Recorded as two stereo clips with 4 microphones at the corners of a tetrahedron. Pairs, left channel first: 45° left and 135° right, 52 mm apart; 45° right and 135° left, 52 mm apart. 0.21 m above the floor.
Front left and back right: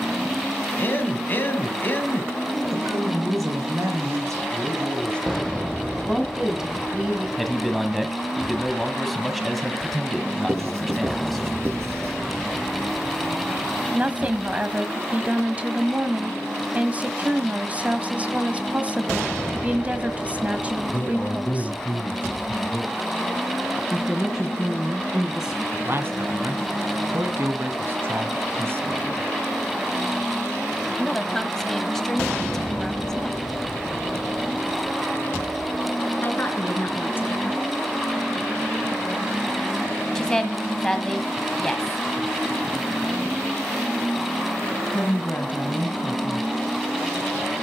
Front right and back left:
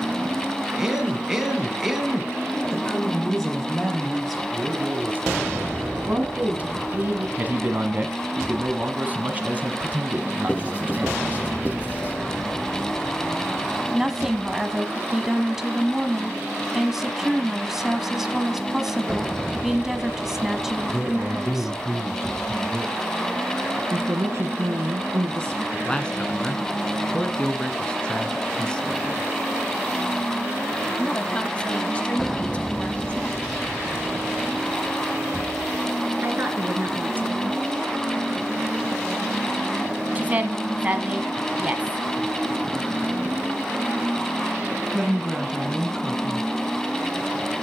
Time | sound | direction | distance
0.8 | a man speaking | 60° left | 1.5 m
2.7 | a woman speaking | 135° right | 4 m
4.5 | a man speaking | 105° left | 2 m
5.9 | a woman speaking | 155° left | 1.8 m
7.4 | a man speaking | 135° left | 1.3 m
10.5 | writing | 105° right | 6 m
13.9 | a woman speaking | 150° right | 1.3 m
20.9 | a man speaking | 70° left | 1.5 m
23.9 | a woman speaking | 140° left | 2.5 m
25.7 | a man speaking | 115° right | 1.6 m
31.0 | a woman speaking | 25° right | 1.0 m
36.2 | a woman speaking | 90° left | 2.5 m
40.1 | a woman speaking | 115° left | 1.1 m
44.9 | a woman speaking | 65° left | 1.3 m